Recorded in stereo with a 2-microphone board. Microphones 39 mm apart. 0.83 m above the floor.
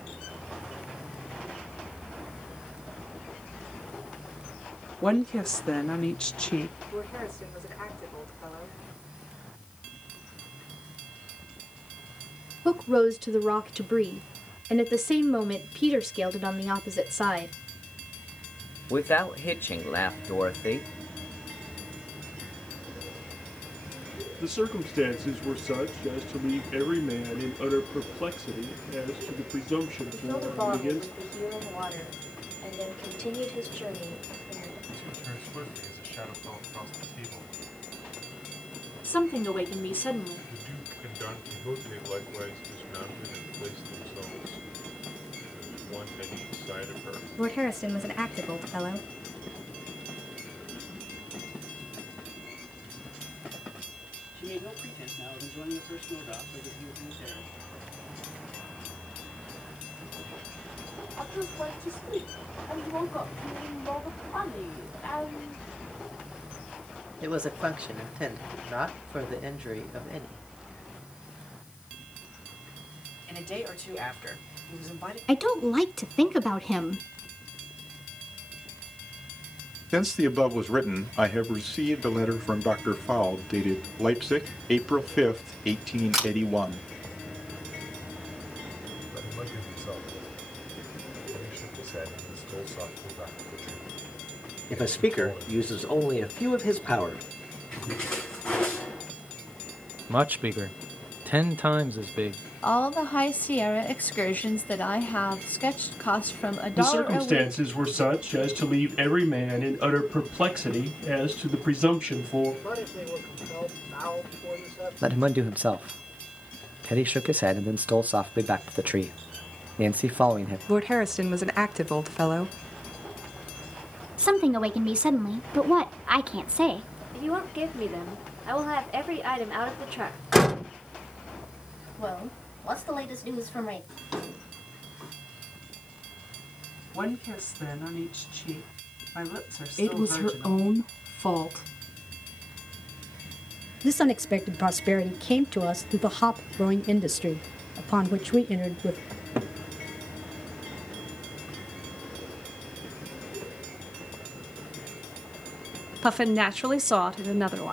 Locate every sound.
5.0 s a woman speaking: 5° left (ahead or behind), 1.5 m; by 6.8 s 25° left (ahead or behind), 0.8 m
6.9 s a woman speaking: 20° left (ahead or behind), 8 m
12.7 s a woman speaking: 10° right (ahead or behind), 1.6 m
18.9 s a man speaking: 65° left (ahead or behind), 0.8 m
24.4 s a man speaking: 15° right (ahead or behind), 1.5 m
30.1 s a woman speaking: 20° left (ahead or behind), 4.5 m
34.9 s a man speaking: 35° left (ahead or behind), 4.5 m
39.0 s a woman speaking: 50° left (ahead or behind), 2.5 m
40.5 s a man speaking: 20° left (ahead or behind), 8 m
47.4 s a woman speaking: 5° right (ahead or behind), 1.3 m
54.3 s a man speaking: 25° left (ahead or behind), 7 m
61.2 s a woman speaking: 25° left (ahead or behind), 6.5 m
67.2 s a man speaking: 30° right (ahead or behind), 1.9 m
73.3 s a man speaking: 20° left (ahead or behind), 4.5 m
75.3 s a woman speaking: 5° left (ahead or behind), 1.2 m
79.9 s a man speaking: 5° right (ahead or behind), 1.4 m
86.1 s a camera shutter: 5° right (ahead or behind), 4 m
89.1 s a man speaking: 25° left (ahead or behind), 9 m
94.7 s a man speaking: 25° left (ahead or behind), 1.9 m
97.7 s a splash: 15° left (ahead or behind), 8 m
100.1 s a man speaking: 50° right (ahead or behind), 0.5 m
102.6 s a woman speaking: 45° left (ahead or behind), 1.1 m
106.8 s a man speaking: 30° right (ahead or behind), 3.5 m
112.6 s a man speaking: 20° left (ahead or behind), 9 m
115.0 s a man speaking: 45° right (ahead or behind), 0.8 m
120.7 s a woman speaking: 10° right (ahead or behind), 0.8 m
124.2 s a woman speaking: 30° right (ahead or behind), 1.0 m
127.1 s a woman speaking: 30° right (ahead or behind), 2.5 m
130.3 s a door slam: centre (ahead or behind), 0.6 m
132.0 s a woman speaking: 30° left (ahead or behind), 5 m
133.9 s a drawer: 5° right (ahead or behind), 3 m
136.9 s a woman speaking: 30° left (ahead or behind), 8.5 m
139.8 s a woman speaking: 50° left (ahead or behind), 1.7 m
143.8 s a woman speaking: 5° left (ahead or behind), 0.7 m
149.1 s a cupboard door: 65° right (ahead or behind), 0.7 m
156.0 s a woman speaking: 15° right (ahead or behind), 0.8 m